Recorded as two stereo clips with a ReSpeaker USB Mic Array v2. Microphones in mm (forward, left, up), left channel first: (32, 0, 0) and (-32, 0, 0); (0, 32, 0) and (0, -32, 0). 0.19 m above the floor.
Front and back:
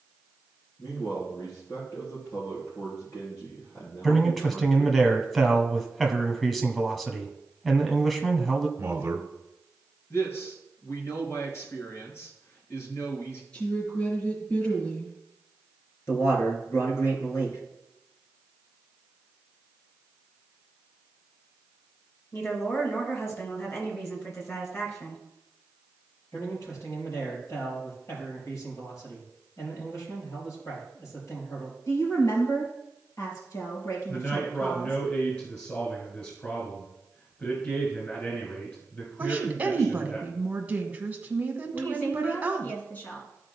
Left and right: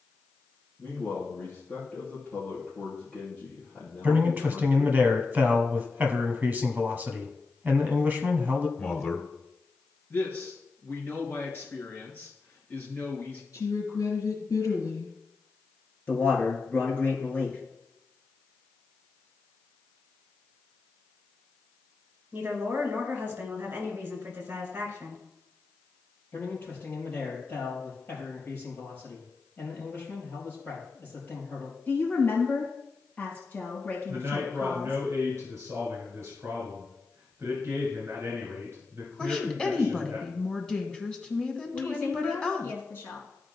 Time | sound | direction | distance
0.8 | a man speaking | 25° left | 3 m
4.0 | a man speaking | 85° right | 1.1 m
8.8 | a man speaking | 135° left | 1.5 m
10.1 | a man speaking | 40° left | 2.5 m
13.5 | a woman speaking | 75° left | 3 m
16.1 | a man speaking | 35° left | 2.5 m
22.3 | a woman speaking | 35° right | 2 m
26.3 | a man speaking | 35° left | 3.5 m
31.9 | a woman speaking | 30° left | 3 m
34.1 | a man speaking | 45° right | 2 m
39.2 | a woman speaking | 150° left | 1.2 m
41.7 | a woman speaking | 55° left | 2 m